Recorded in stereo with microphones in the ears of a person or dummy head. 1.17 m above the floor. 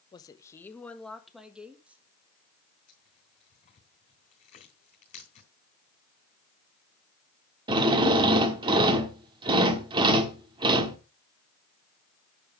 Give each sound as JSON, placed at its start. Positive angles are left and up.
{"t": 0.1, "sound": "a woman speaking", "side_deg": 25, "distance_m": 0.9}
{"t": 2.9, "sound": "tearing paper", "side_deg": 40, "distance_m": 3.0}
{"t": 7.7, "sound": "a drill", "side_deg": -25, "distance_m": 1.1}